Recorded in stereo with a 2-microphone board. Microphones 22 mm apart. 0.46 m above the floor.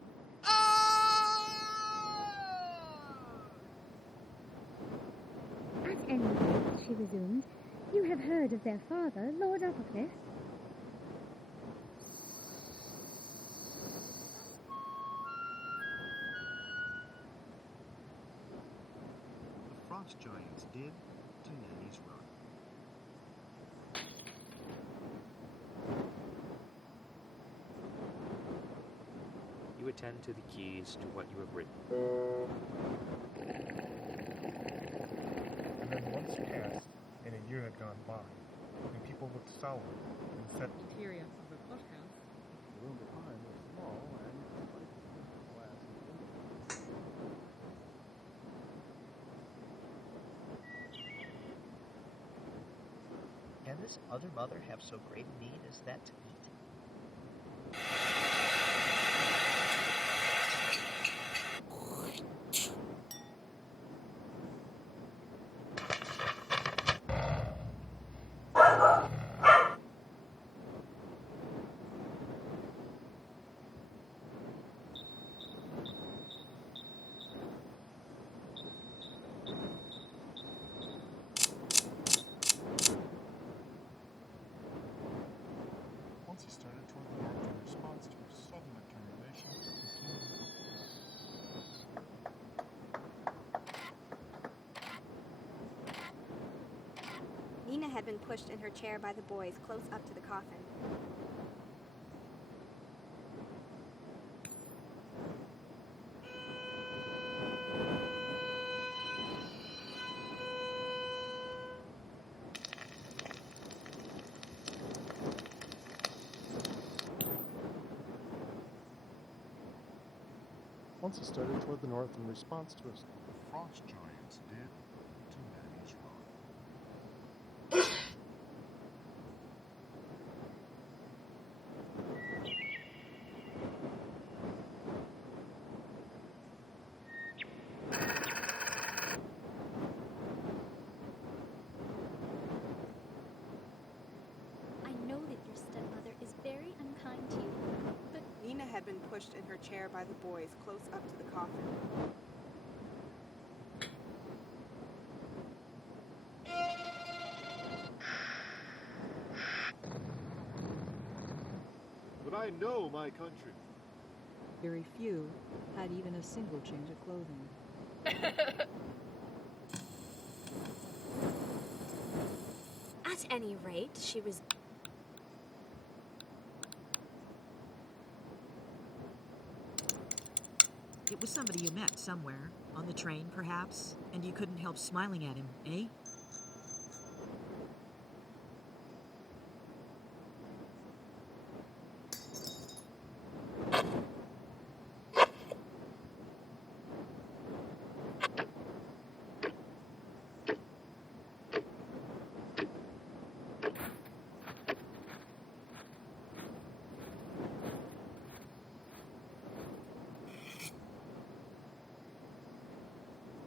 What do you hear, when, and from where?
0.4 s a scream: 35° left (ahead or behind); by 3.7 s 75° right (ahead or behind)
5.8 s a woman speaking: 70° left (ahead or behind)
11.8 s a hiss: 50° left (ahead or behind)
14.7 s a flute: 60° right (ahead or behind)
19.6 s a man speaking: 45° right (ahead or behind)
23.9 s breaking glass: 80° left
29.8 s a man speaking: 20° left (ahead or behind)
31.9 s a piano: 5° left (ahead or behind)
33.4 s boiling: 85° right
35.8 s a man speaking: 55° right (ahead or behind)
40.8 s a woman speaking: 65° right (ahead or behind)
42.7 s a man speaking: 5° right (ahead or behind)
46.6 s dripping: 5° left (ahead or behind)
50.6 s a bird: 50° left (ahead or behind)
53.6 s a man speaking: 60° left (ahead or behind)
57.7 s frying: 15° right (ahead or behind)
61.7 s throat clearing: 5° left (ahead or behind)
63.1 s a clink: 10° right (ahead or behind)
65.8 s tearing paper: 45° left (ahead or behind)
67.1 s a sliding door: 75° left (ahead or behind)
68.5 s a shout: 40° left (ahead or behind)
75.0 s an alarm: 60° right (ahead or behind)
81.4 s a camera shutter: centre (ahead or behind)
86.3 s a man speaking: 30° right (ahead or behind)
89.3 s a squeak: 75° right (ahead or behind)
92.0 s hammering: 30° left (ahead or behind)
93.7 s a camera shutter: 35° right (ahead or behind)
97.7 s a woman speaking: 25° right (ahead or behind)
104.4 s a dropped coin: 60° left (ahead or behind)
106.2 s a violin: 25° right (ahead or behind)
112.5 s frying: 50° right (ahead or behind)
117.2 s a dropped coin: 85° right
121.0 s a man speaking: 45° right (ahead or behind)
123.1 s a man speaking: 10° right (ahead or behind)
127.7 s a sneeze: 50° right (ahead or behind)
132.2 s a bird: 45° right (ahead or behind)
137.9 s a dropped coin: 65° right (ahead or behind)
144.8 s a woman speaking: 30° left (ahead or behind)
148.4 s a woman speaking: centre (ahead or behind)
153.8 s dripping: 70° left (ahead or behind)
156.4 s a violin: 15° right (ahead or behind)
158.0 s breathing: 45° right (ahead or behind)
159.8 s an explosion: 65° left (ahead or behind)
162.2 s a man speaking: centre (ahead or behind)
164.6 s a woman speaking: 35° left (ahead or behind)
168.1 s laughter: 55° left (ahead or behind)
169.7 s a running tap: 35° right (ahead or behind)
173.0 s a woman speaking: 20° right (ahead or behind)
174.5 s a crack: 70° left (ahead or behind)
179.8 s typing on a keyboard: 60° right (ahead or behind)
181.1 s a man speaking: 30° right (ahead or behind)
186.1 s a bicycle bell: 40° left (ahead or behind)
192.1 s dishes clattering: 15° left (ahead or behind)
193.7 s a zipper: 35° right (ahead or behind)
198.4 s ticking: 35° left (ahead or behind)
203.8 s footsteps: 50° left (ahead or behind); by 210.2 s 85° left
210.3 s cutlery clinking: 25° right (ahead or behind)